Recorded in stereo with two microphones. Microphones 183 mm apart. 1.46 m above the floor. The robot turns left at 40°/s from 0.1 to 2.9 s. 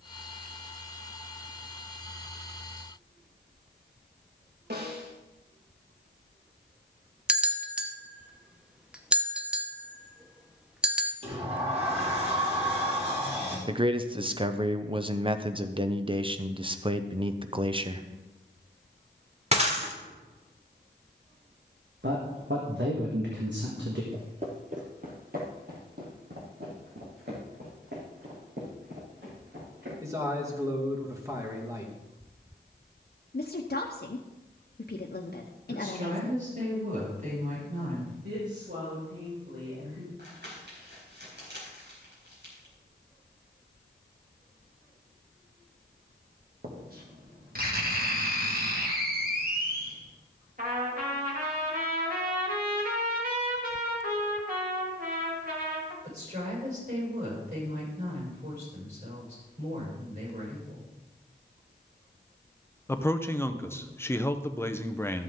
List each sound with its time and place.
4.7 s a snare drum: 65° right (ahead or behind), 2.5 m
7.3 s a bell: 5° right (ahead or behind), 0.9 m
11.2 s a sliding door: 35° right (ahead or behind), 2.5 m
13.7 s a man speaking: 30° right (ahead or behind), 0.7 m
19.5 s breaking glass: 35° right (ahead or behind), 1.7 m
22.0 s a man speaking: 75° right (ahead or behind), 1.5 m
24.1 s footsteps: 30° right (ahead or behind), 1.6 m; by 29.9 s 70° right (ahead or behind), 7.5 m
30.0 s a man speaking: 15° right (ahead or behind), 2 m
33.3 s a woman speaking: 55° left (ahead or behind), 0.9 m
35.7 s a woman speaking: 45° right (ahead or behind), 6.5 m
38.2 s a woman speaking: 65° right (ahead or behind), 5 m
40.2 s crumpling: 70° right (ahead or behind), 4.5 m
46.6 s writing: 55° right (ahead or behind), 2 m
50.6 s a trumpet: 50° right (ahead or behind), 2.5 m
56.0 s a woman speaking: 50° right (ahead or behind), 6 m
62.9 s a man speaking: 15° left (ahead or behind), 0.7 m